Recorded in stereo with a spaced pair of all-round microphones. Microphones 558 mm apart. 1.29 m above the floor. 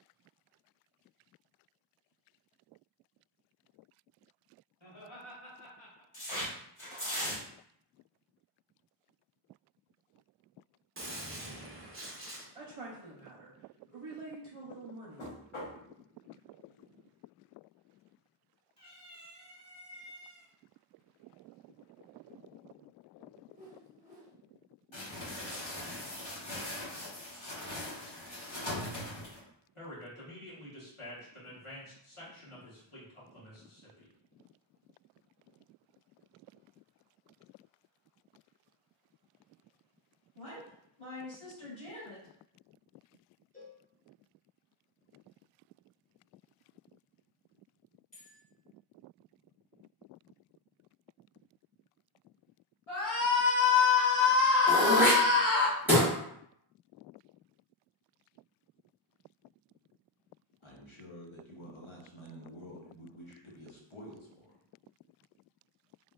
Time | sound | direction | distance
4.8 | laughter | 50° left (ahead or behind) | 1.5 m
6.1 | tearing paper | 55° left (ahead or behind) | 1.9 m
11.0 | a gunshot | 25° right (ahead or behind) | 0.6 m
12.6 | a woman speaking | 70° right (ahead or behind) | 0.8 m
15.2 | knocking | 55° left (ahead or behind) | 0.9 m
18.8 | a cat meowing | 10° left (ahead or behind) | 1.5 m
23.5 | a whoosh | 15° right (ahead or behind) | 0.6 m
24.9 | crumpling | 50° left (ahead or behind) | 1.5 m
29.8 | a man speaking | 60° left (ahead or behind) | 1.2 m
40.4 | a woman speaking | 80° left | 2.0 m
43.5 | a cowbell | 15° left (ahead or behind) | 0.8 m
48.1 | a bell | 60° left (ahead or behind) | 1.6 m
52.9 | a shout | 75° left (ahead or behind) | 1.3 m
54.7 | throat clearing | 5° right (ahead or behind) | 1.2 m
60.6 | a man speaking | 55° left (ahead or behind) | 0.8 m